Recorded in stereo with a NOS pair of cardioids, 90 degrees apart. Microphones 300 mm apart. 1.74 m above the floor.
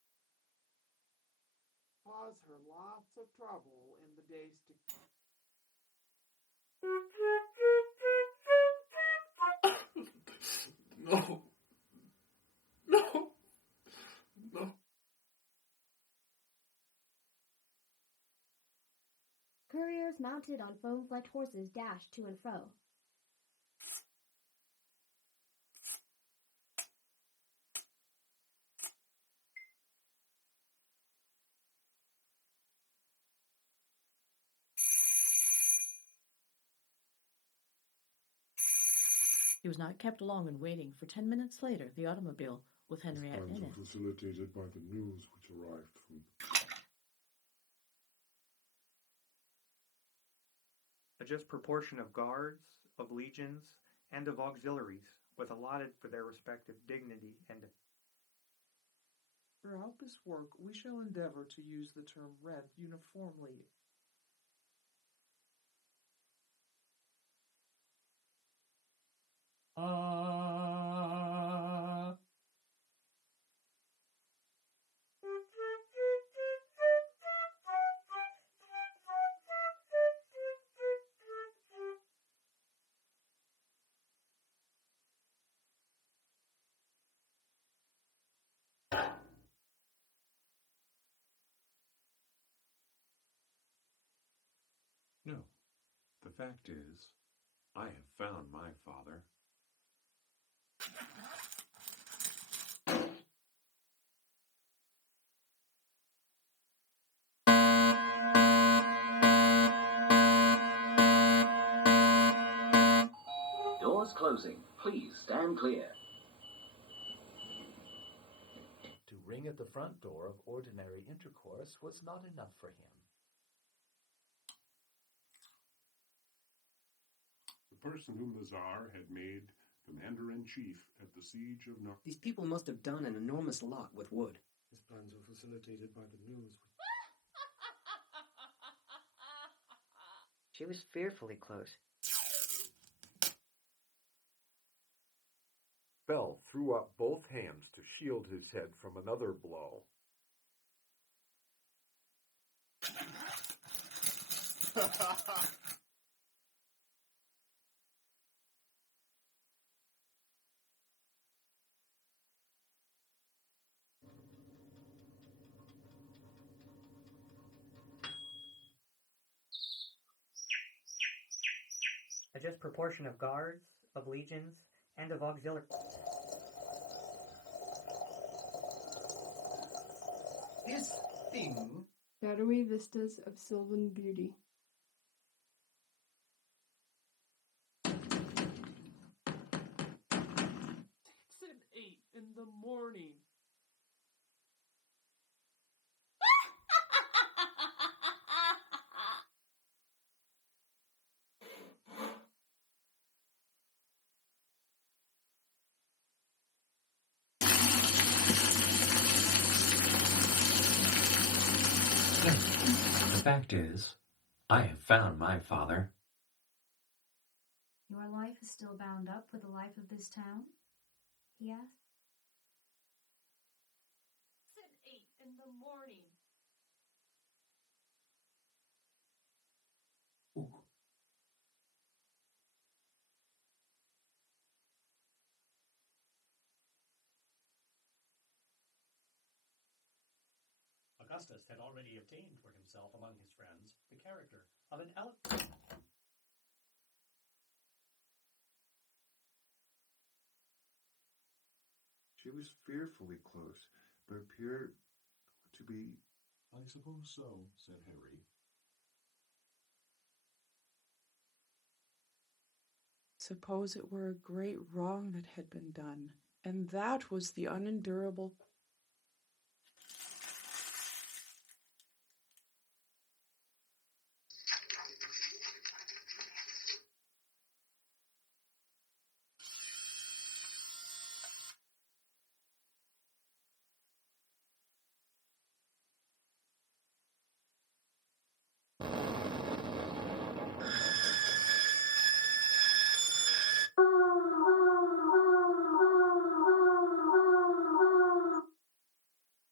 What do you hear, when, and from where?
2.0 s a woman speaking: 15° left, 0.8 m
4.9 s a sliding door: 60° right, 0.6 m
6.8 s a flute: 10° left, 0.8 m
9.6 s crying: 50° left, 1.0 m
19.7 s a woman speaking: 30° left, 0.6 m
23.8 s tearing paper: 5° left, 0.7 m
29.6 s a chime: 35° left, 0.6 m
34.8 s a doorbell: 50° left, 1.4 m
39.6 s a woman speaking: 45° left, 0.5 m
43.1 s a man speaking: 50° left, 1.0 m
46.4 s a splash: 40° right, 0.8 m
51.2 s a man speaking: 50° left, 0.7 m
59.6 s a woman speaking: 45° left, 0.8 m
69.8 s singing: 15° right, 1.1 m
75.2 s a flute: 10° left, 0.9 m
88.9 s knocking: 40° left, 1.2 m
95.2 s a man speaking: 65° left, 0.8 m
100.8 s a zipper: 40° right, 0.6 m
102.9 s an explosion: 55° left, 0.9 m
107.5 s a fire alarm: 55° left, 1.2 m
113.1 s a sliding door: 20° right, 0.6 m
119.1 s a man speaking: 15° left, 1.0 m
124.5 s chewing: 35° left, 1.2 m
127.7 s a man speaking: 30° left, 1.1 m
132.1 s a man speaking: 70° left, 0.8 m
134.7 s a man speaking: 55° left, 1.1 m
136.8 s a giggle: 15° right, 0.7 m
140.5 s a man speaking: 5° left, 0.7 m
142.0 s tape being pulled: 60° right, 0.5 m
146.1 s a man speaking: 5° left, 0.8 m
152.8 s a zipper: 20° right, 1.1 m
154.8 s laughter: 15° right, 0.7 m
164.0 s a microwave: 45° left, 1.2 m
169.5 s a bird: straight ahead, 0.5 m
172.3 s a man speaking: 10° left, 1.0 m
175.7 s boiling: 55° left, 1.3 m
180.7 s a man speaking: 55° left, 1.5 m
182.2 s a woman speaking: 70° left, 0.6 m
187.8 s a gunshot: 55° left, 0.5 m
191.1 s a woman speaking: 15° left, 0.6 m
196.2 s a giggle: 20° left, 0.6 m
201.4 s sawing: 20° left, 0.9 m
207.4 s boiling: 55° left, 0.8 m
212.2 s a man speaking: 70° left, 1.3 m
217.9 s a woman speaking: 55° left, 1.5 m
224.5 s a woman speaking: 65° left, 1.4 m
230.4 s breathing: 45° left, 1.3 m
241.0 s a man speaking: 70° left, 1.3 m
245.2 s tearing paper: 55° left, 1.5 m
252.2 s a man speaking: 45° left, 0.9 m
256.5 s a man speaking: 50° left, 1.3 m
263.2 s a woman speaking: straight ahead, 0.6 m
268.4 s crumpling: 65° left, 1.0 m
274.3 s scissors: 30° left, 0.7 m
279.4 s a camera shutter: 15° right, 0.8 m
288.8 s an explosion: 15° right, 0.6 m
290.6 s a violin: 65° right, 0.5 m
293.8 s an alarm: 40° left, 0.6 m